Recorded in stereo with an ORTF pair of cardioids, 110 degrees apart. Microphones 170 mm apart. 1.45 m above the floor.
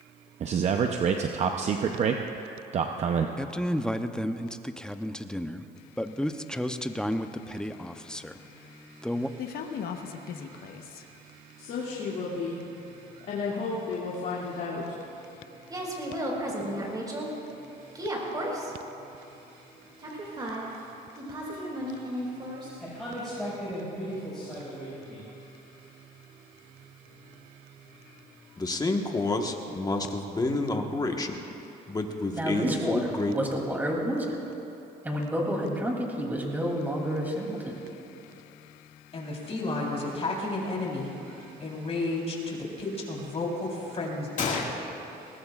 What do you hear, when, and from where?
0.4 s a man speaking: 40° right, 0.7 m
3.4 s a man speaking: 5° left, 0.7 m
9.4 s a woman speaking: 65° left, 1.1 m
11.6 s a woman speaking: 60° left, 2.5 m
15.7 s a woman speaking: 25° right, 4.5 m
20.0 s a woman speaking: 30° right, 2.5 m
22.8 s a man speaking: straight ahead, 5.5 m
28.6 s a man speaking: 20° left, 1.4 m
32.3 s a man speaking: 10° right, 3 m
39.1 s a woman speaking: 35° left, 4 m
44.4 s a gunshot: 45° left, 2.0 m